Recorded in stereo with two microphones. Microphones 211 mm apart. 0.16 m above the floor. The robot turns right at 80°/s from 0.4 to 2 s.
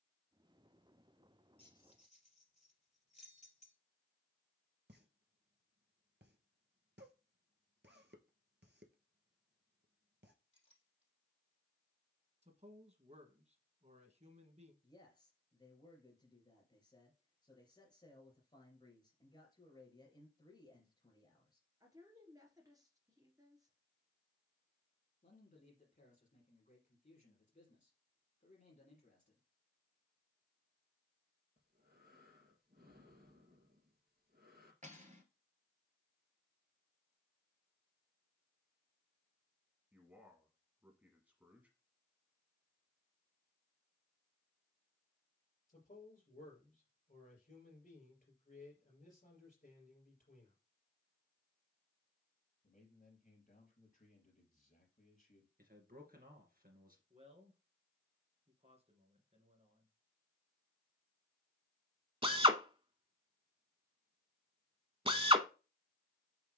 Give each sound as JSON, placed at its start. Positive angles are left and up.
{"t": 1.6, "sound": "keys jangling", "side_deg": 5, "distance_m": 3.0}
{"t": 4.9, "sound": "a pop", "side_deg": -60, "distance_m": 1.1}
{"t": 10.5, "sound": "a clink", "side_deg": 75, "distance_m": 2.5}
{"t": 12.4, "sound": "a man speaking", "side_deg": -35, "distance_m": 1.3}
{"t": 14.8, "sound": "a man speaking", "side_deg": 25, "distance_m": 3.0}
{"t": 21.8, "sound": "a woman speaking", "side_deg": -20, "distance_m": 2.0}
{"t": 25.2, "sound": "a man speaking", "side_deg": 40, "distance_m": 3.0}
{"t": 31.6, "sound": "breathing", "side_deg": -50, "distance_m": 2.5}
{"t": 34.8, "sound": "cutlery clinking", "side_deg": -35, "distance_m": 1.8}
{"t": 39.9, "sound": "a man speaking", "side_deg": -10, "distance_m": 1.5}
{"t": 45.7, "sound": "a man speaking", "side_deg": 45, "distance_m": 3.5}
{"t": 52.6, "sound": "a man speaking", "side_deg": 40, "distance_m": 3.5}
{"t": 55.6, "sound": "a man speaking", "side_deg": -45, "distance_m": 2.0}
{"t": 57.1, "sound": "a man speaking", "side_deg": -30, "distance_m": 2.0}
{"t": 62.2, "sound": "a drill", "side_deg": -25, "distance_m": 0.6}